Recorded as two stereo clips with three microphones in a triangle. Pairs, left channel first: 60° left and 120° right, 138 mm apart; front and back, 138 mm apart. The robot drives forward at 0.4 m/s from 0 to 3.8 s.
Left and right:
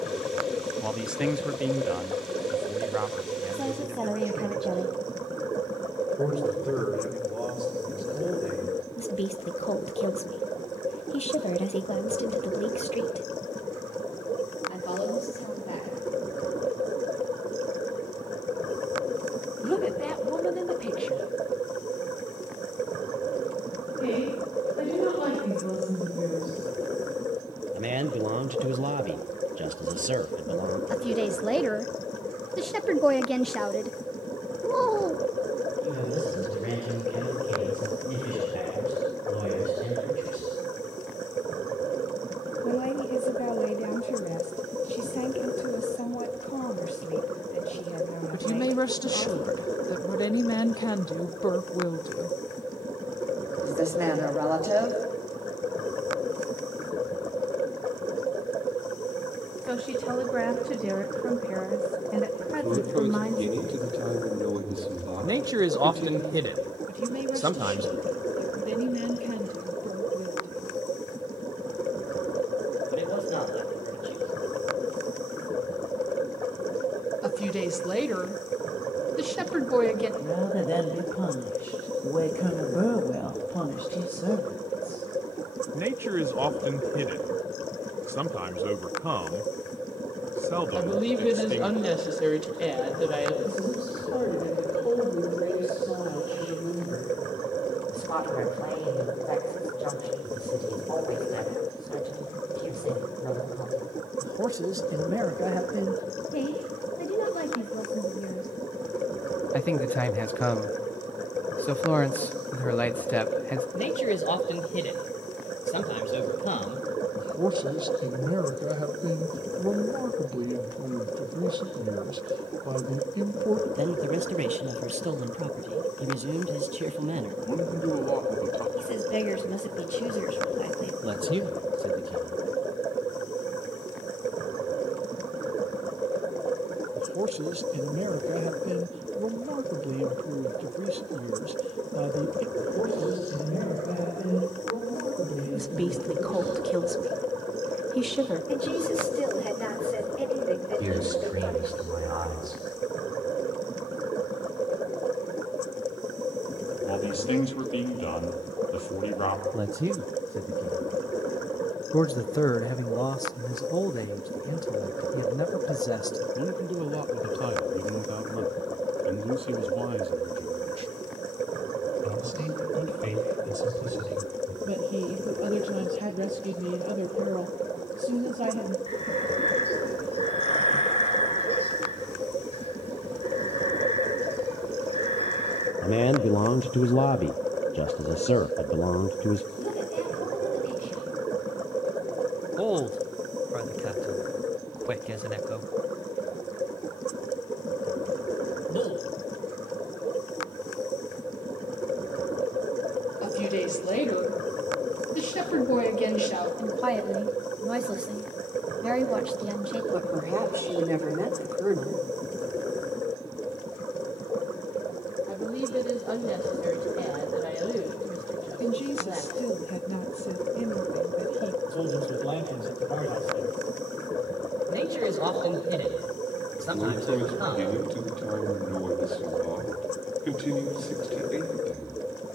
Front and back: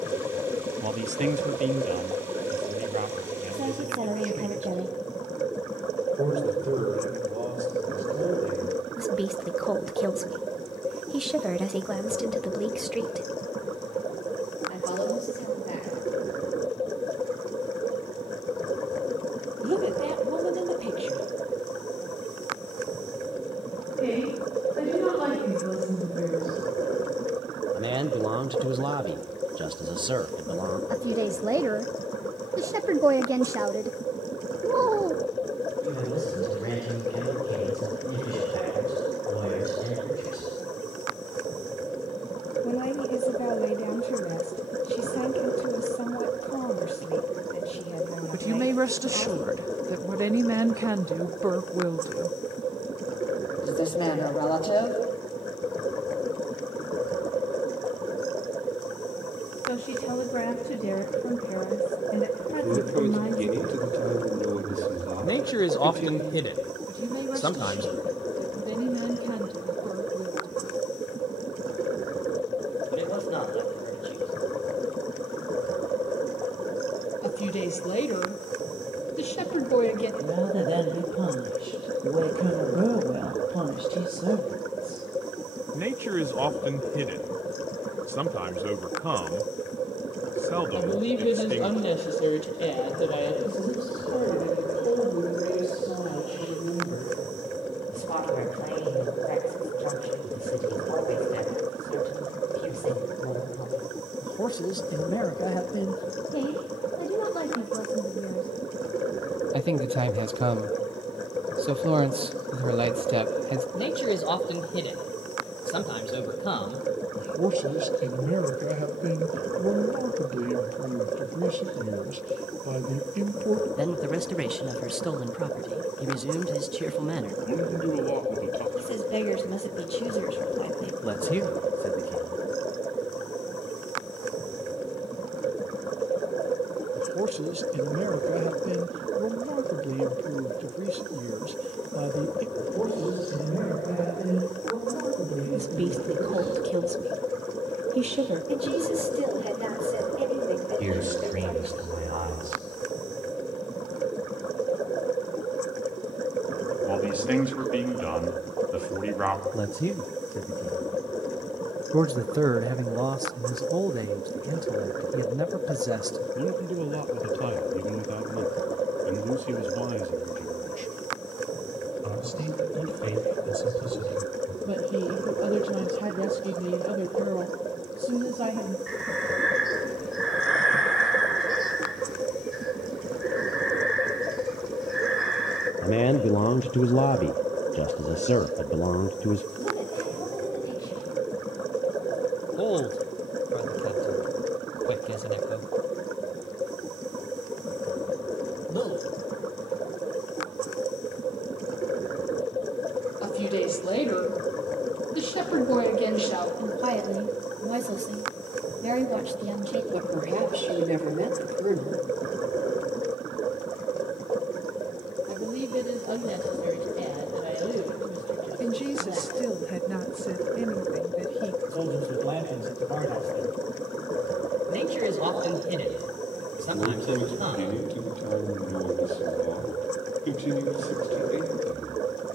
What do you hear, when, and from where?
0.8 s a man speaking: 155° left, 0.7 m; by 4.5 s 170° left, 1.8 m
3.5 s a woman speaking: 150° left, 1.7 m; by 5.0 s 155° left, 1.8 m
6.2 s a man speaking: 145° left, 5.5 m
9.0 s a woman speaking: 95° left, 1.2 m
14.7 s a woman speaking: 25° left, 5 m
19.6 s a woman speaking: 145° left, 2 m
24.0 s a woman speaking: 90° left, 9.5 m
27.7 s a man speaking: 130° right, 1.3 m
30.9 s a woman speaking: 145° left, 0.5 m
35.8 s a man speaking: 60° left, 7 m
42.6 s a woman speaking: 35° left, 2.5 m
48.3 s a woman speaking: 115° left, 0.7 m
53.6 s a woman speaking: 50° right, 3.5 m
59.6 s a woman speaking: 30° right, 1.7 m
62.5 s a man speaking: 165° right, 4 m
65.2 s a man speaking: 55° right, 0.6 m
66.9 s a woman speaking: 125° right, 3.5 m
72.9 s a man speaking: 35° left, 4 m
77.2 s a woman speaking: 30° right, 1.5 m
80.2 s a woman speaking: 135° left, 1.8 m
85.7 s a man speaking: 145° right, 0.6 m
90.8 s a woman speaking: 35° right, 2.5 m
93.4 s a woman speaking: 10° left, 6 m
97.9 s a woman speaking: 5° left, 7 m
104.2 s a man speaking: 55° right, 1.4 m
106.3 s a woman speaking: 50° left, 1.8 m
109.5 s a man speaking: 135° left, 1.0 m
113.8 s a man speaking: 45° left, 1.5 m
117.2 s a man speaking: 175° right, 1.8 m
123.8 s a man speaking: 95° right, 1.3 m
127.4 s a man speaking: straight ahead, 3 m
128.8 s a woman speaking: 40° left, 2.5 m
131.0 s a man speaking: 75° right, 1.6 m
137.0 s a man speaking: 150° right, 0.9 m
142.6 s a man speaking: 75° left, 7 m
145.5 s a woman speaking: 150° left, 3 m
148.5 s a woman speaking: 140° left, 5.5 m
150.8 s a man speaking: straight behind, 4.5 m
156.9 s a man speaking: 100° left, 2.5 m
159.5 s a man speaking: 60° right, 0.8 m
161.9 s a man speaking: 120° left, 0.9 m
166.3 s a man speaking: 160° right, 0.9 m
172.0 s a man speaking: 140° right, 6 m
174.7 s a woman speaking: 140° right, 1.8 m
178.9 s breathing: 95° left, 3 m
185.8 s a man speaking: 25° left, 0.5 m
189.6 s a woman speaking: 60° left, 9 m
192.6 s a man speaking: 40° right, 0.8 m
198.7 s a man speaking: 65° left, 2 m
203.2 s a woman speaking: 45° left, 4 m
206.6 s a woman speaking: 160° left, 3 m
209.9 s a woman speaking: 170° left, 4 m
215.3 s a woman speaking: 160° left, 2.5 m
218.6 s a woman speaking: 90° left, 1.6 m
221.7 s a man speaking: 115° left, 5.5 m
224.7 s a man speaking: 175° left, 5 m
226.6 s a man speaking: 25° right, 4 m